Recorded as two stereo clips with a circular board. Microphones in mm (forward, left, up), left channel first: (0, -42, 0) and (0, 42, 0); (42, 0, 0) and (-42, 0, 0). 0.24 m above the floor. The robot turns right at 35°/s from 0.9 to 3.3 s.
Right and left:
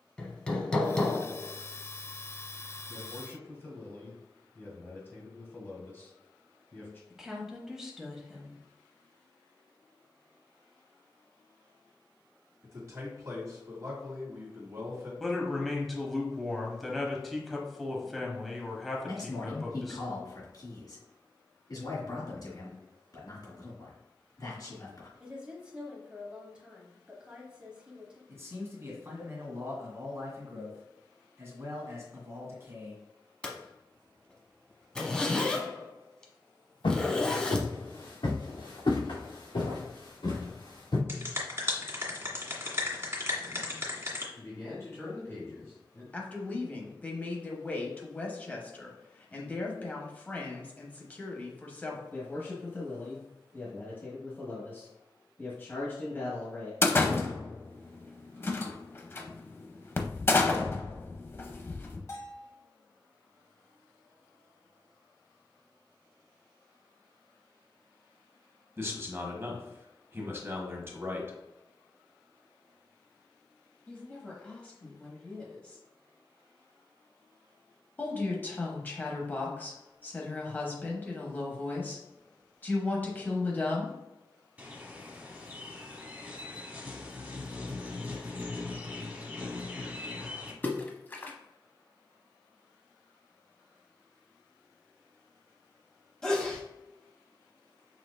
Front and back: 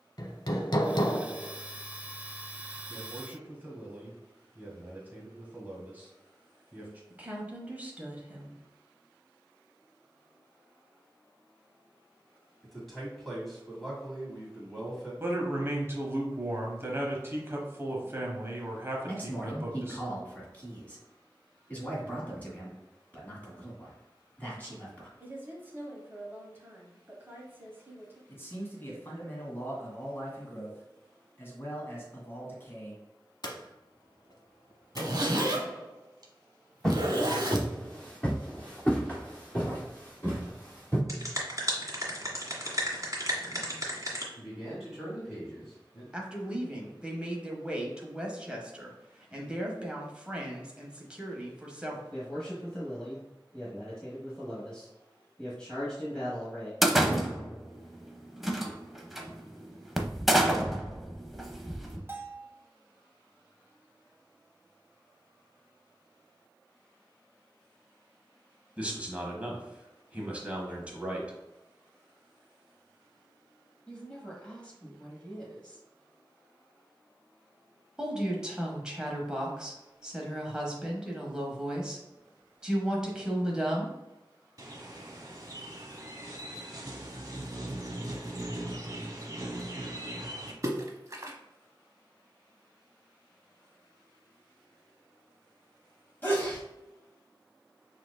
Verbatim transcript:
You have worshipped with the lily, you have meditated with the lotus, you have... Count understood him. It's a tight place, but luckily we've been well fed. Let it remain till lukewarm, then add a teacup full of family, or half a Next teacup morning, of... Next morning, he called for keys. His wife brought them to him, but not the little one. That she left behind. It has been snowing for a long time, but Clyde says he will take it. It seems to be a fundamental law of all life and growth, as well as of all decay. He began to turn the pages. And after leaving, they made their way to Westchester, and there found friends and security for several. We have worshipped with the lily, we have meditated with the lotus, we have charged in battle array. This was not enough. He must now learn to write. You've never asked me what it is. Hold your tongue, chatterbox, said her husband in a low voice. Do you want to kill Madame?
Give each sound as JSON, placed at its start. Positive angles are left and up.
{"t": 0.2, "sound": "hammering", "azimuth_deg": -10, "distance_m": 0.7}
{"t": 2.9, "sound": "a man speaking", "azimuth_deg": -140, "distance_m": 1.9}
{"t": 7.1, "sound": "a woman speaking", "azimuth_deg": 165, "distance_m": 1.0}
{"t": 12.6, "sound": "a man speaking", "azimuth_deg": 85, "distance_m": 1.9}
{"t": 15.2, "sound": "a man speaking", "azimuth_deg": 180, "distance_m": 1.0}
{"t": 19.0, "sound": "a man speaking", "azimuth_deg": -70, "distance_m": 2.0}
{"t": 25.2, "sound": "a woman speaking", "azimuth_deg": 155, "distance_m": 1.1}
{"t": 28.3, "sound": "a man speaking", "azimuth_deg": 50, "distance_m": 1.9}
{"t": 33.4, "sound": "hammering", "azimuth_deg": -15, "distance_m": 0.9}
{"t": 35.0, "sound": "a zipper", "azimuth_deg": -170, "distance_m": 1.1}
{"t": 36.8, "sound": "footsteps", "azimuth_deg": -85, "distance_m": 1.9}
{"t": 41.1, "sound": "a finger snap", "azimuth_deg": 140, "distance_m": 1.8}
{"t": 44.4, "sound": "a man speaking", "azimuth_deg": -105, "distance_m": 1.9}
{"t": 46.1, "sound": "a woman speaking", "azimuth_deg": -125, "distance_m": 0.9}
{"t": 52.1, "sound": "a man speaking", "azimuth_deg": -70, "distance_m": 1.3}
{"t": 56.8, "sound": "a door slam", "azimuth_deg": -95, "distance_m": 0.6}
{"t": 62.1, "sound": "a bell", "azimuth_deg": -130, "distance_m": 0.7}
{"t": 68.8, "sound": "a man speaking", "azimuth_deg": 115, "distance_m": 1.1}
{"t": 73.9, "sound": "a woman speaking", "azimuth_deg": -50, "distance_m": 1.6}
{"t": 78.0, "sound": "a woman speaking", "azimuth_deg": -115, "distance_m": 1.0}
{"t": 84.6, "sound": "a bird", "azimuth_deg": 155, "distance_m": 1.0}
{"t": 90.6, "sound": "a splash", "azimuth_deg": -150, "distance_m": 0.7}
{"t": 96.2, "sound": "a sneeze", "azimuth_deg": -20, "distance_m": 1.6}